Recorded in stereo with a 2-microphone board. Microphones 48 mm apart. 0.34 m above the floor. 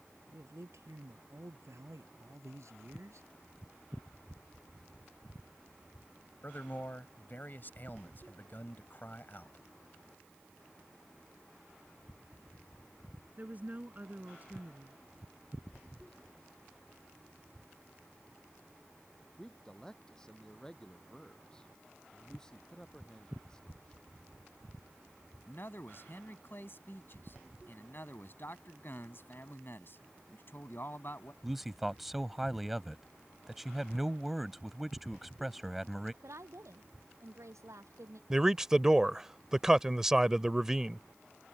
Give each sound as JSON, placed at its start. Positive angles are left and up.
{"t": 0.3, "sound": "a man speaking", "side_deg": -80}
{"t": 6.4, "sound": "a man speaking", "side_deg": 45}
{"t": 13.4, "sound": "a woman speaking", "side_deg": -35}
{"t": 19.4, "sound": "a man speaking", "side_deg": 15}
{"t": 25.5, "sound": "a man speaking", "side_deg": 50}
{"t": 31.4, "sound": "a man speaking", "side_deg": -5}
{"t": 36.2, "sound": "a woman speaking", "side_deg": -85}
{"t": 38.3, "sound": "a man speaking", "side_deg": -10}